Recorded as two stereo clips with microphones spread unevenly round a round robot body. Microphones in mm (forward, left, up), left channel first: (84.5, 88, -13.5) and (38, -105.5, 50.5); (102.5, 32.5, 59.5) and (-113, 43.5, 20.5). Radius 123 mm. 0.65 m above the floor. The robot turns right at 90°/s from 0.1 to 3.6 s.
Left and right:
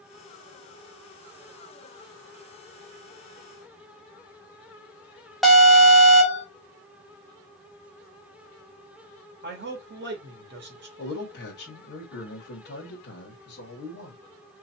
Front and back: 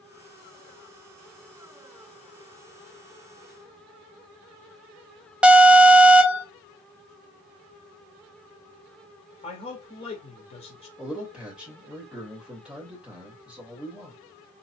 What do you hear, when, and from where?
5.4 s an alarm: 120° left, 0.9 m
9.4 s a man speaking: 70° right, 1.1 m
11.0 s a man speaking: 95° left, 2 m